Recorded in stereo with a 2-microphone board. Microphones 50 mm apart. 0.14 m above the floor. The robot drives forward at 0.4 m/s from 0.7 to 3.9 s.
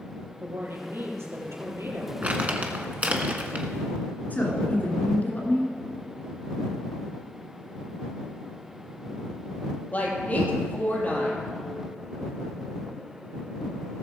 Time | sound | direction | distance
0.4 | a woman speaking | 65° right (ahead or behind) | 4 m
2.2 | crumpling | 30° right (ahead or behind) | 1.3 m
4.3 | a woman speaking | 35° left (ahead or behind) | 1.9 m
9.9 | a woman speaking | 30° left (ahead or behind) | 3.5 m